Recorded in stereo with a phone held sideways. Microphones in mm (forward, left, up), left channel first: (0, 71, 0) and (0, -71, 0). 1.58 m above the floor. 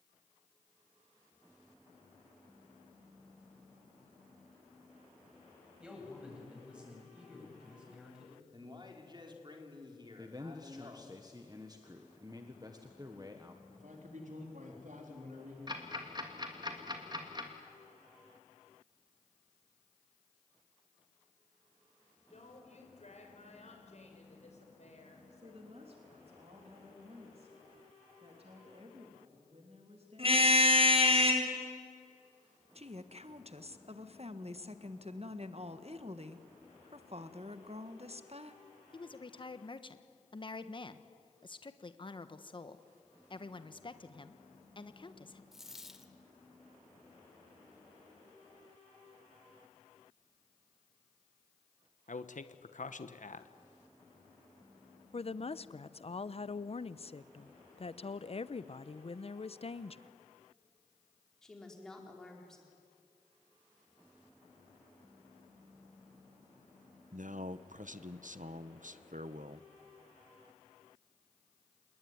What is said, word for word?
The old woman had been listening eagerly to his narrative. Then why did Jez bring me here? They then discharged Stacy and his crew and made the best of their way out. If I could be joined by a thousand whenever you... Don't you drag my Aunt Jane into this affair. For the most part, it's all about our wounds. I told everybody when there was danger. She, a countess of a family second to none in all Italy. Her father, a grand d'Espagne. He was a retired merchant, a married man, a strictly honorable soul. Everyone respected him, and the countess. I will take the precaution to add. For the muskrats all had a warning signal that told everybody when there was danger. She must not alarm herself. Now, precedent songs, farewell.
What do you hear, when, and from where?
5.8 s a man speaking: 10° right (ahead or behind), 8 m
8.5 s a man speaking: 35° right (ahead or behind), 4 m
10.2 s a man speaking: 30° right (ahead or behind), 1.4 m
13.7 s a man speaking: 70° right (ahead or behind), 3.5 m
15.7 s ticking: 35° right (ahead or behind), 2.5 m
22.3 s a woman speaking: 55° left (ahead or behind), 6 m
25.4 s a woman speaking: 45° right (ahead or behind), 3 m
30.2 s a car horn: 45° right (ahead or behind), 4 m
32.8 s a woman speaking: 50° right (ahead or behind), 1.4 m
38.9 s a woman speaking: 35° left (ahead or behind), 1.4 m
45.5 s a dropped coin: centre (ahead or behind), 1.5 m
52.1 s a man speaking: 65° left (ahead or behind), 1.2 m
55.1 s a woman speaking: 45° left (ahead or behind), 0.7 m
61.4 s a woman speaking: 5° left (ahead or behind), 4.5 m
67.1 s a man speaking: 70° right (ahead or behind), 0.9 m